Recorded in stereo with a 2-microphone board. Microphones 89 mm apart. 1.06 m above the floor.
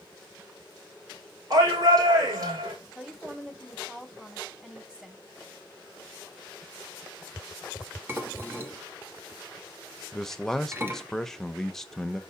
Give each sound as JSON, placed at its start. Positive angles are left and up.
{"t": 1.5, "sound": "a shout", "side_deg": -45, "distance_m": 5.0}
{"t": 3.0, "sound": "a woman speaking", "side_deg": 0, "distance_m": 0.9}
{"t": 8.1, "sound": "dishes clattering", "side_deg": -25, "distance_m": 0.9}
{"t": 10.1, "sound": "a man speaking", "side_deg": 5, "distance_m": 0.7}